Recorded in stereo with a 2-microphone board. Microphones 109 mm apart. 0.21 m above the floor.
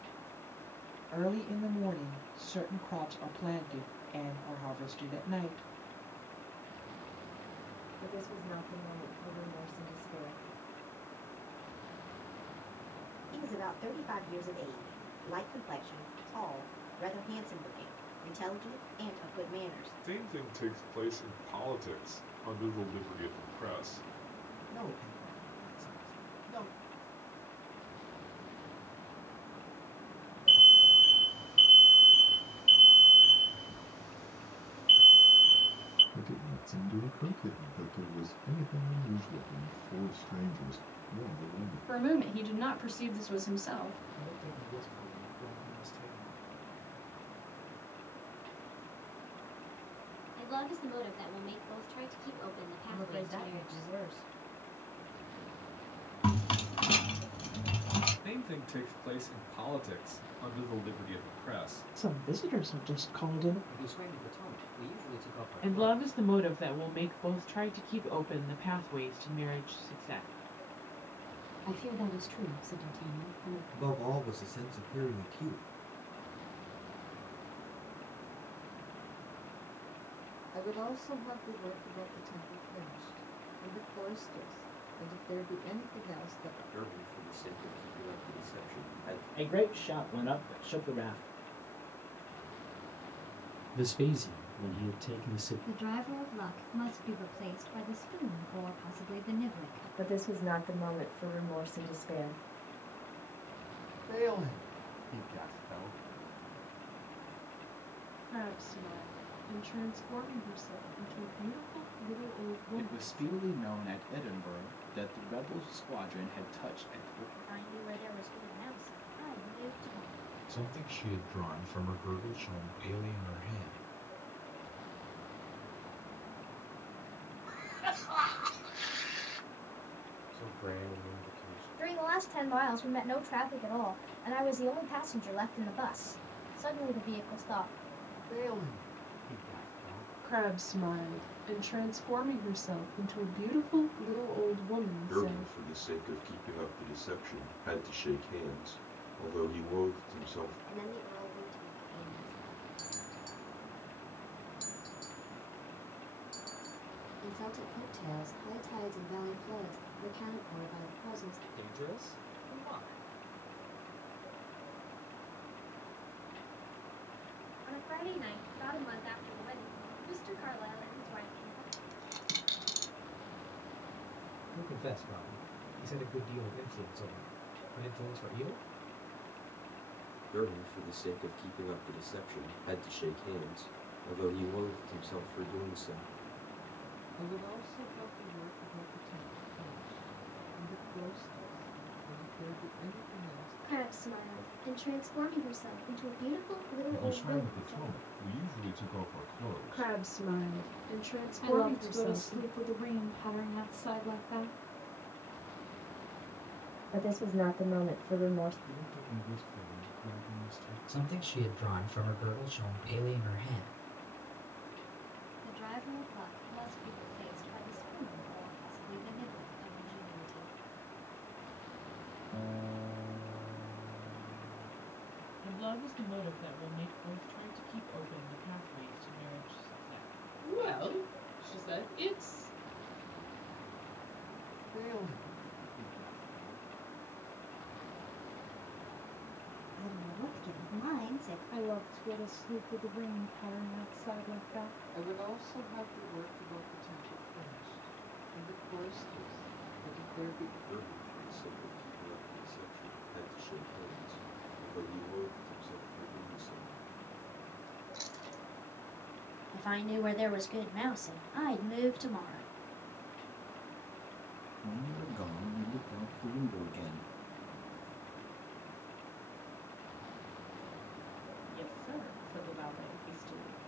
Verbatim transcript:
Early in the morning, certain crops are planted and are harvested at night. But this was not the moment for remorse and despair. He was about thirty-five years of age, light complexion, tall, rather handsome looking, intelligent, and of good manners. The same thing takes place in politics under the liberty of the press. No, no. It did not seem to occur to him that there was anything unusual in four strangers, one a woman. For a moment, he did not perceive this was himself. I don't think he whispered when walking this table. Love is the motive that will make both try to keep open the pathways to marriage. The same thing takes place in politics under the liberty of the press. Some visitors have just called in. It was raining Potomac. We usually took off our And clothes. Love is the motive that will make both try to keep open the pathways to marriage success. I fear that is true, said D'Artagnan. Above all was the sense of hearing a cue. I would also have the work about the temple finished, and the choristers, and if there be anything else that... Nervous for the sake of keeping up the deception. A great shout went up that shook the raft. Vespasian, when he had taken the city... The driver of luck must be replaced by the spoon, or possibly the niblick. But this was not the moment for remorse and despair. Fail him, he gasped out. Crab smiled, and transforming herself into a beautiful little old woman. It was speedily known at Edinburgh that the rebel squadron had touched at Hope. I knew where there was good mouse. I knew too. Something she had drawn from her girdle shone gaily in her hand. Some brand new invitation. During the last ten miles, we met no traffic at all, and I was the only passenger left in the bus. Suddenly, the vehicle stopped. Fail him, he gasped out. Crab smiled, and transforming herself into a beautiful little old woman, Derby, said, for the sake of keeping up the deception, had to shake hands, although he loathed himself. And then the Earl winked me hands. In Celtic folk tales, high tides and valley floods were accounted for by the presence. Dangerous? Why? On a Friday night, about a month after the wedding, Mister Carlyle and his wife came home. You confess, Robin, he's had a good deal of influence over you. An influence for evil? Gurdon, for the sake of keeping up the deception, had to shake hands, although he loathed himself for doing so. I would also have the work about the temple finished, and the cloisters, and if there be anything else... Crab smiled, and transforming herself into a beautiful little old woman. The Potomac. We usually took off our clothes. Crab smiled, and transforming herself. I love to go to sleep with the rain pattering outside like that. But this was not the moment for remorse. He looked at me wistfully, wagging his tail. Something she had drawn from her girdle shone gaily in her hand. The driver of luck must be replaced by the spoon, or possibly the niblick of ingenuity. And love is the motive that will make both try to keep open the pathways to marriage success. Well, she said, it's... Fail him, he gasped out. I don't know what to get with mine, said... I love to go to sleep with the rain pattering outside like that. I would also have the work about the temple finished, and the choristers, and if there be... Gurdon, for the sake of keeping up the deception, had to shake hands, although he loathed himself for doing so. If I knew where there was good mousing, I'd move tomorrow. When you were gone, we looked out the window again. Yes, sir, said the valet hastily.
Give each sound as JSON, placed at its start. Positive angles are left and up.
{"t": 1.1, "sound": "a woman speaking", "side_deg": 5, "distance_m": 1.3}
{"t": 8.0, "sound": "a woman speaking", "side_deg": 45, "distance_m": 2.0}
{"t": 13.3, "sound": "a woman speaking", "side_deg": 10, "distance_m": 1.5}
{"t": 20.0, "sound": "a man speaking", "side_deg": -25, "distance_m": 1.3}
{"t": 24.7, "sound": "a man speaking", "side_deg": 10, "distance_m": 1.2}
{"t": 30.5, "sound": "an alarm", "side_deg": 0, "distance_m": 1.7}
{"t": 36.1, "sound": "a man speaking", "side_deg": 40, "distance_m": 1.6}
{"t": 41.9, "sound": "a woman speaking", "side_deg": 5, "distance_m": 1.5}
{"t": 44.2, "sound": "a man speaking", "side_deg": 30, "distance_m": 1.6}
{"t": 50.4, "sound": "a woman speaking", "side_deg": 40, "distance_m": 2.5}
{"t": 52.9, "sound": "a woman speaking", "side_deg": -5, "distance_m": 1.3}
{"t": 56.2, "sound": "a rattle", "side_deg": 55, "distance_m": 0.7}
{"t": 58.2, "sound": "a man speaking", "side_deg": -10, "distance_m": 1.4}
{"t": 62.0, "sound": "a woman speaking", "side_deg": 0, "distance_m": 1.2}
{"t": 63.7, "sound": "a man speaking", "side_deg": 40, "distance_m": 2.0}
{"t": 65.6, "sound": "a woman speaking", "side_deg": 20, "distance_m": 1.1}
{"t": 71.7, "sound": "a woman speaking", "side_deg": 15, "distance_m": 1.2}
{"t": 73.7, "sound": "a man speaking", "side_deg": 0, "distance_m": 2.0}
{"t": 80.5, "sound": "a woman speaking", "side_deg": 35, "distance_m": 1.7}
{"t": 86.7, "sound": "a man speaking", "side_deg": 20, "distance_m": 1.6}
{"t": 89.4, "sound": "a man speaking", "side_deg": 20, "distance_m": 1.1}
{"t": 93.8, "sound": "a man speaking", "side_deg": -5, "distance_m": 1.3}
{"t": 95.7, "sound": "a woman speaking", "side_deg": 0, "distance_m": 2.0}
{"t": 100.0, "sound": "a woman speaking", "side_deg": 20, "distance_m": 1.3}
{"t": 104.1, "sound": "a man speaking", "side_deg": -20, "distance_m": 1.0}
{"t": 108.2, "sound": "a woman speaking", "side_deg": 10, "distance_m": 1.8}
{"t": 112.8, "sound": "a man speaking", "side_deg": 0, "distance_m": 1.1}
{"t": 117.3, "sound": "a woman speaking", "side_deg": -15, "distance_m": 1.1}
{"t": 120.5, "sound": "a man speaking", "side_deg": 5, "distance_m": 1.8}
{"t": 127.5, "sound": "a cough", "side_deg": 5, "distance_m": 2.0}
{"t": 130.3, "sound": "a man speaking", "side_deg": 50, "distance_m": 1.9}
{"t": 131.8, "sound": "a woman speaking", "side_deg": 20, "distance_m": 1.0}
{"t": 138.3, "sound": "a man speaking", "side_deg": 15, "distance_m": 2.0}
{"t": 140.2, "sound": "a woman speaking", "side_deg": -30, "distance_m": 1.1}
{"t": 145.1, "sound": "a man speaking", "side_deg": 15, "distance_m": 1.7}
{"t": 150.7, "sound": "a woman speaking", "side_deg": 5, "distance_m": 1.4}
{"t": 152.8, "sound": "a bell", "side_deg": 45, "distance_m": 0.7}
{"t": 157.2, "sound": "a woman speaking", "side_deg": 40, "distance_m": 1.8}
{"t": 161.6, "sound": "a man speaking", "side_deg": -40, "distance_m": 1.2}
{"t": 167.7, "sound": "a woman speaking", "side_deg": 10, "distance_m": 1.3}
{"t": 171.7, "sound": "a dropped coin", "side_deg": -35, "distance_m": 0.6}
{"t": 174.6, "sound": "a man speaking", "side_deg": 45, "distance_m": 2.5}
{"t": 180.3, "sound": "a man speaking", "side_deg": 50, "distance_m": 1.8}
{"t": 187.2, "sound": "a woman speaking", "side_deg": -40, "distance_m": 2.0}
{"t": 193.6, "sound": "a woman speaking", "side_deg": 45, "distance_m": 2.0}
{"t": 196.9, "sound": "a man speaking", "side_deg": 50, "distance_m": 2.5}
{"t": 199.7, "sound": "a woman speaking", "side_deg": 25, "distance_m": 1.7}
{"t": 201.4, "sound": "a woman speaking", "side_deg": 45, "distance_m": 1.9}
{"t": 206.9, "sound": "a woman speaking", "side_deg": -20, "distance_m": 1.2}
{"t": 208.7, "sound": "a man speaking", "side_deg": 10, "distance_m": 1.9}
{"t": 210.9, "sound": "a man speaking", "side_deg": 50, "distance_m": 2.0}
{"t": 215.4, "sound": "a woman speaking", "side_deg": -5, "distance_m": 2.0}
{"t": 222.3, "sound": "a guitar", "side_deg": 55, "distance_m": 2.0}
{"t": 225.4, "sound": "a woman speaking", "side_deg": 55, "distance_m": 2.5}
{"t": 230.4, "sound": "a woman speaking", "side_deg": 50, "distance_m": 2.0}
{"t": 234.7, "sound": "a man speaking", "side_deg": 20, "distance_m": 1.0}
{"t": 239.8, "sound": "a woman speaking", "side_deg": 40, "distance_m": 2.0}
{"t": 241.5, "sound": "a woman speaking", "side_deg": 20, "distance_m": 1.3}
{"t": 244.9, "sound": "a woman speaking", "side_deg": -35, "distance_m": 1.8}
{"t": 250.7, "sound": "a man speaking", "side_deg": 45, "distance_m": 1.8}
{"t": 257.7, "sound": "chewing", "side_deg": -35, "distance_m": 0.7}
{"t": 259.5, "sound": "a woman speaking", "side_deg": 5, "distance_m": 1.4}
{"t": 264.6, "sound": "a man speaking", "side_deg": 25, "distance_m": 1.5}
{"t": 271.5, "sound": "a woman speaking", "side_deg": 10, "distance_m": 1.5}